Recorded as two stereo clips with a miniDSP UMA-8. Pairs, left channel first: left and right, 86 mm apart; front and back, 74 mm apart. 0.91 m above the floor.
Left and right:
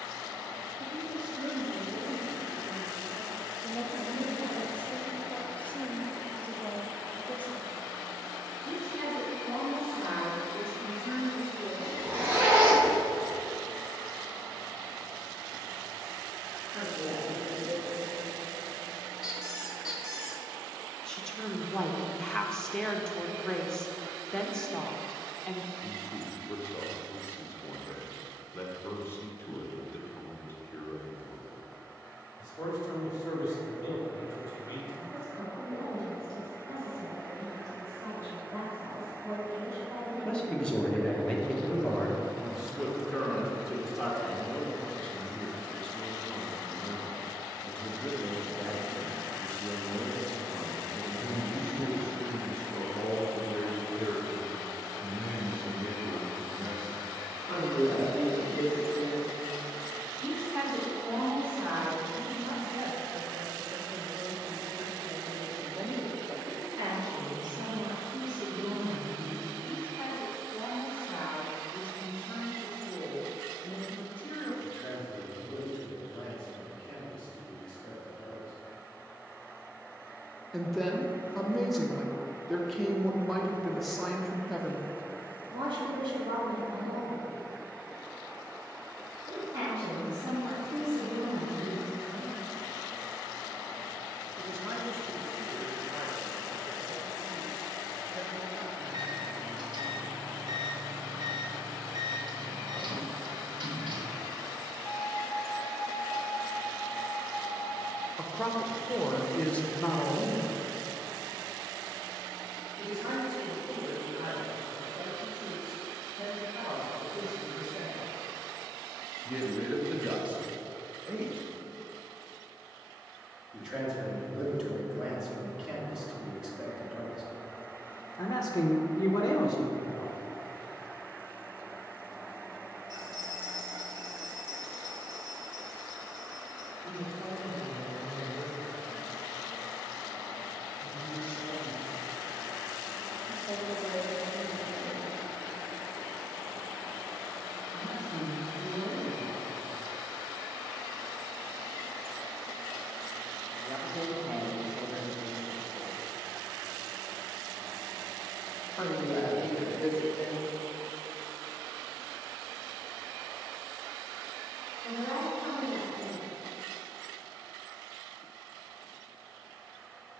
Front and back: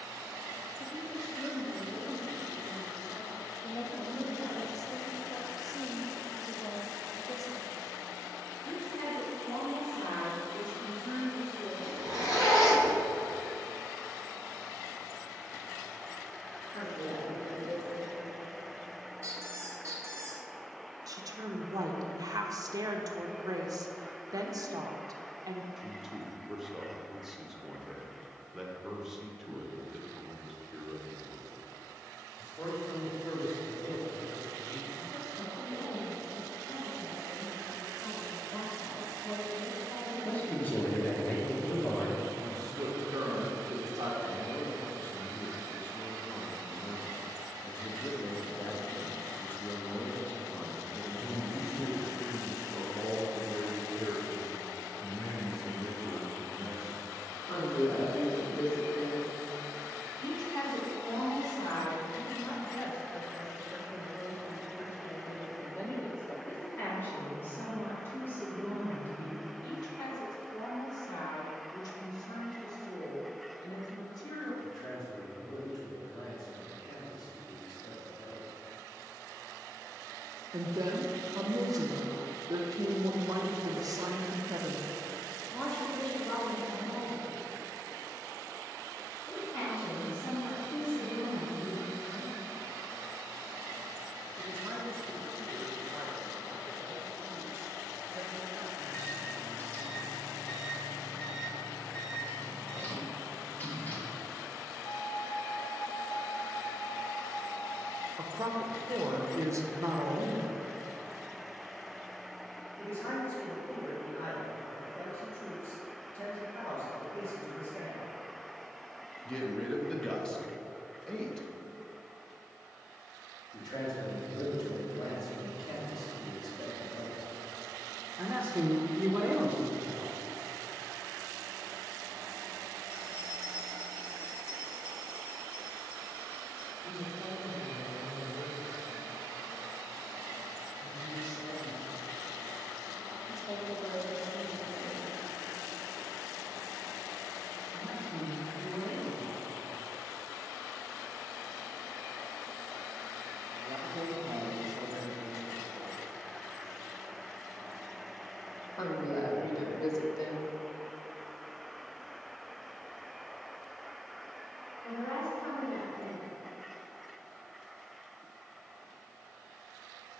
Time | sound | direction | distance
0.8 | a woman speaking | 85° right | 1.6 m
3.6 | a woman speaking | 20° left | 0.6 m
8.6 | a woman speaking | 10° left | 2 m
11.8 | a zipper | 25° right | 1.7 m
16.7 | a woman speaking | 20° right | 1.6 m
19.2 | a squeak | 175° right | 1.1 m
21.1 | a woman speaking | 170° left | 0.7 m
25.8 | a man speaking | 100° left | 0.8 m
32.4 | a man speaking | 35° left | 2.0 m
35.1 | a woman speaking | 35° right | 1.7 m
40.2 | a man speaking | 25° left | 0.9 m
42.4 | a man speaking | 170° right | 0.9 m
44.2 | a man speaking | 20° left | 0.6 m
51.1 | a man speaking | 20° left | 2 m
57.5 | a woman speaking | 25° left | 1.8 m
60.2 | a woman speaking | 25° right | 2.0 m
62.1 | a woman speaking | 55° right | 1.5 m
66.5 | a woman speaking | 60° right | 2.0 m
69.6 | a woman speaking | 25° left | 1.5 m
74.6 | a man speaking | 10° left | 1.7 m
80.5 | a woman speaking | straight behind | 0.5 m
85.5 | a woman speaking | 80° right | 1.5 m
89.3 | a woman speaking | 45° right | 1.6 m
94.4 | a man speaking | 135° right | 0.7 m
98.8 | a microwave | 65° right | 1.0 m
104.8 | a flute | 20° left | 0.7 m
108.2 | a man speaking | 160° left | 0.7 m
112.8 | a man speaking | 60° right | 1.2 m
119.2 | a man speaking | 60° right | 0.8 m
123.5 | a man speaking | 10° right | 1.8 m
128.2 | a man speaking | 125° left | 0.6 m
132.9 | keys jangling | 50° right | 1.2 m
136.8 | a man speaking | 20° left | 1.9 m
143.3 | a woman speaking | 35° left | 0.9 m
147.7 | a man speaking | 115° right | 1.5 m
153.6 | a man speaking | 170° right | 0.8 m
158.8 | a woman speaking | 20° left | 1.1 m
164.8 | a woman speaking | 30° left | 1.7 m